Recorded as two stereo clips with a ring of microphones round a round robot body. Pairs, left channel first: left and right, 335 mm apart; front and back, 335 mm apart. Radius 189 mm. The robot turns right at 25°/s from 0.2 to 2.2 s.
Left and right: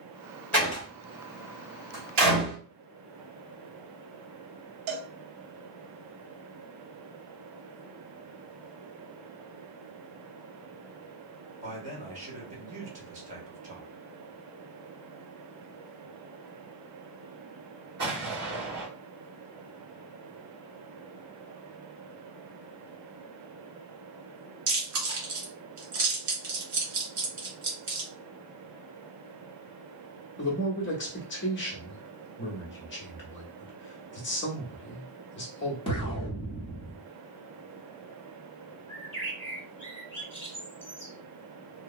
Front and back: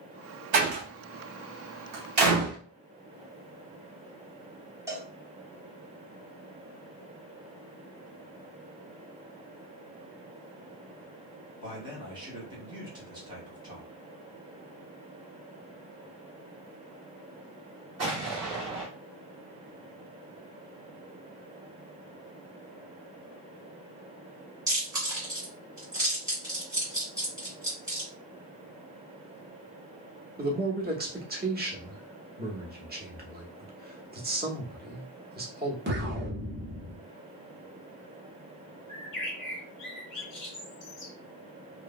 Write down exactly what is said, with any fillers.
By then I should have been used to this type of talk. With a morbid expectation, murmured Eugene to Lightwood, that somebody is all power.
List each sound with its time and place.
0.5 s a door slam: 175° left, 1.7 m; by 2.6 s 145° right, 1.7 m
4.9 s a cowbell: 100° right, 0.7 m
11.6 s a man speaking: 120° right, 1.4 m
18.0 s an explosion: 135° right, 1.8 m
24.7 s chewing: 100° right, 1.7 m
30.4 s a man speaking: 130° left, 1.1 m
35.9 s an explosion: 155° left, 1.1 m
38.9 s a bird: 10° left, 1.4 m